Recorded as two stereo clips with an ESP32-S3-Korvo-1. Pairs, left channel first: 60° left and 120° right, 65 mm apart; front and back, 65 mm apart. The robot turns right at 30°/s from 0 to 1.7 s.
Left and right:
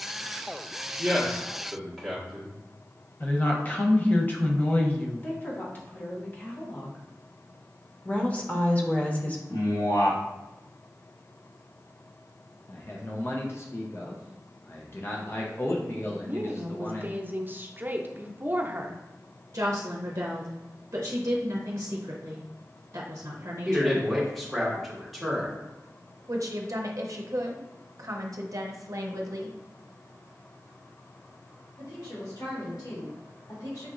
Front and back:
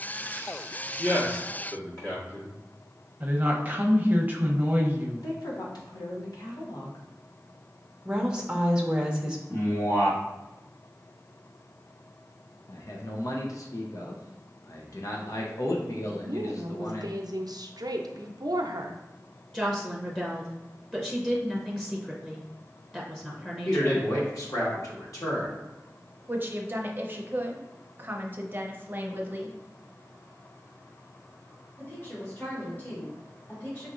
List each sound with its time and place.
1.0 s a man speaking: 45° right, 1.5 m; by 2.6 s 25° right, 1.5 m
3.2 s a woman speaking: 120° left, 0.8 m
5.2 s a woman speaking: straight ahead, 1.1 m
8.1 s a woman speaking: 110° left, 0.8 m
9.5 s a man speaking: 45° left, 1.1 m
12.7 s a man speaking: 20° left, 0.5 m
16.1 s a woman speaking: straight behind, 0.6 m
19.5 s a woman speaking: 80° right, 0.7 m
23.6 s a man speaking: 30° right, 1.5 m
26.3 s a woman speaking: 125° right, 0.7 m
31.8 s a woman speaking: 60° left, 1.6 m